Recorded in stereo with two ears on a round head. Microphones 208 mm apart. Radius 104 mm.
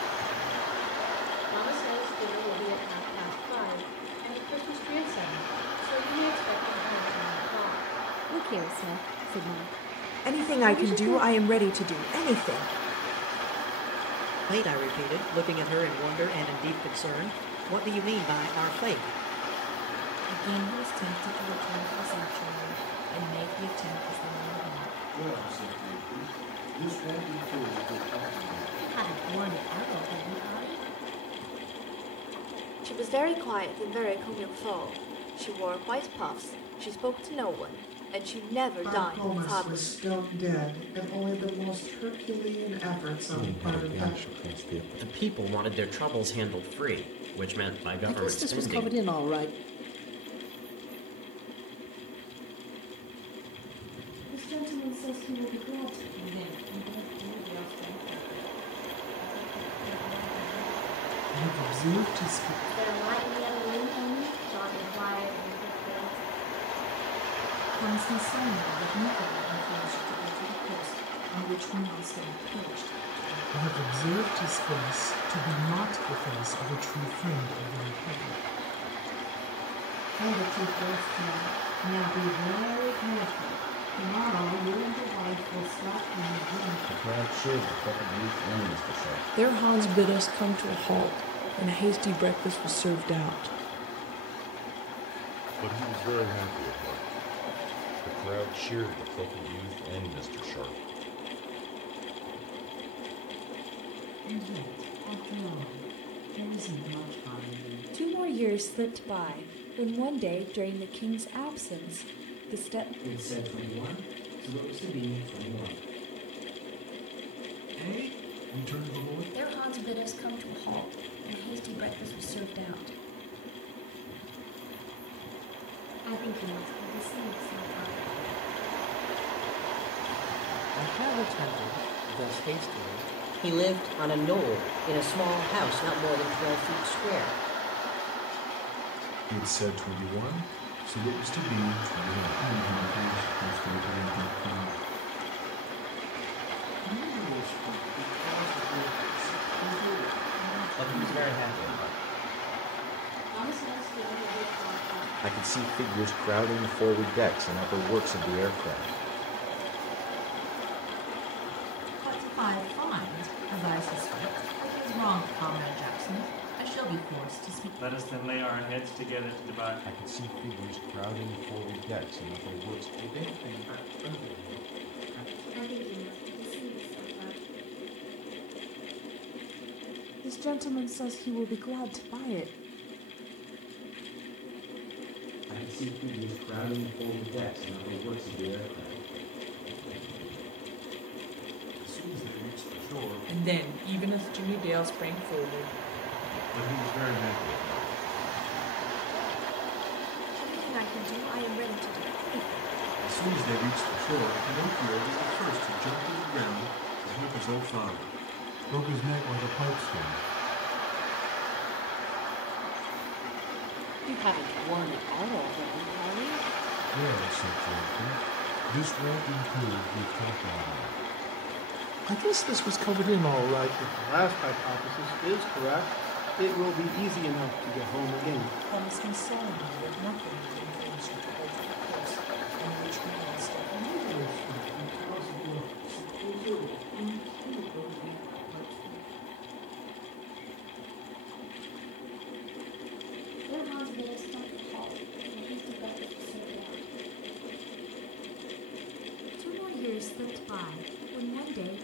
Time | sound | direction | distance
1.5 | a woman speaking | 50° left (ahead or behind) | 1.4 m
8.3 | a woman speaking | 25° right (ahead or behind) | 0.8 m
10.2 | a woman speaking | 10° left (ahead or behind) | 1.0 m
14.5 | a man speaking | 35° right (ahead or behind) | 1.0 m
20.3 | a woman speaking | 70° right (ahead or behind) | 3.5 m
25.1 | a man speaking | 5° right (ahead or behind) | 6 m
28.8 | a woman speaking | 55° right (ahead or behind) | 3 m
32.9 | a woman speaking | centre (ahead or behind) | 1.2 m
38.8 | a woman speaking | 5° left (ahead or behind) | 7 m
43.3 | a man speaking | 40° right (ahead or behind) | 1.2 m
44.9 | a man speaking | 45° right (ahead or behind) | 1.4 m
48.0 | a man speaking | 20° left (ahead or behind) | 0.8 m
54.3 | a woman speaking | 5° left (ahead or behind) | 8 m
56.2 | a woman speaking | 65° right (ahead or behind) | 2.5 m
61.3 | a woman speaking | 70° right (ahead or behind) | 3 m
62.6 | a woman speaking | 5° right (ahead or behind) | 7 m
67.8 | a woman speaking | 75° right (ahead or behind) | 5.5 m
73.5 | a woman speaking | 15° right (ahead or behind) | 2 m
80.2 | a woman speaking | 35° right (ahead or behind) | 4.5 m
86.9 | a man speaking | 15° right (ahead or behind) | 2.5 m
89.4 | a woman speaking | 35° right (ahead or behind) | 1.1 m
95.6 | a man speaking | 25° left (ahead or behind) | 0.9 m
98.0 | a man speaking | centre (ahead or behind) | 1.3 m
104.3 | a woman speaking | 60° right (ahead or behind) | 4 m
107.9 | a woman speaking | 30° right (ahead or behind) | 1.3 m
113.0 | a man speaking | centre (ahead or behind) | 7 m
117.8 | a man speaking | 70° right (ahead or behind) | 4 m
119.3 | a woman speaking | 45° left (ahead or behind) | 2 m
126.1 | a woman speaking | 45° left (ahead or behind) | 4 m
130.8 | a man speaking | 25° right (ahead or behind) | 0.9 m
133.4 | a man speaking | 5° left (ahead or behind) | 1.7 m
139.3 | a man speaking | 55° right (ahead or behind) | 2 m
142.4 | a man speaking | 30° right (ahead or behind) | 6.5 m
146.8 | a man speaking | 75° right (ahead or behind) | 7.5 m
150.8 | a man speaking | 15° left (ahead or behind) | 2.5 m
153.3 | a woman speaking | 15° left (ahead or behind) | 10 m
155.2 | a man speaking | 10° right (ahead or behind) | 1.2 m
162.0 | a woman speaking | 60° right (ahead or behind) | 2.5 m
167.8 | a man speaking | 15° left (ahead or behind) | 4 m
169.8 | a man speaking | 25° right (ahead or behind) | 2 m
173.0 | a man speaking | 70° right (ahead or behind) | 6.5 m
175.6 | a woman speaking | 15° left (ahead or behind) | 6 m
180.2 | a woman speaking | 15° left (ahead or behind) | 1.0 m
185.5 | a man speaking | 15° left (ahead or behind) | 3.5 m
191.8 | a man speaking | 20° left (ahead or behind) | 3 m
193.3 | a woman speaking | 45° right (ahead or behind) | 1.8 m
196.5 | a man speaking | 60° right (ahead or behind) | 3.5 m
200.4 | a woman speaking | 55° right (ahead or behind) | 2.5 m
203.0 | a man speaking | 65° right (ahead or behind) | 3 m
208.7 | a man speaking | 30° right (ahead or behind) | 2.5 m
214.1 | a woman speaking | 30° right (ahead or behind) | 1.2 m
216.9 | a man speaking | 50° left (ahead or behind) | 1.8 m
222.1 | a man speaking | 15° right (ahead or behind) | 1.0 m
223.8 | a man speaking | 5° left (ahead or behind) | 1.4 m
228.7 | a woman speaking | 45° right (ahead or behind) | 2 m
233.7 | a man speaking | 20° left (ahead or behind) | 5.5 m
237.7 | a man speaking | 25° right (ahead or behind) | 5 m
243.5 | a woman speaking | 5° left (ahead or behind) | 9.5 m
249.4 | a woman speaking | 55° left (ahead or behind) | 1.7 m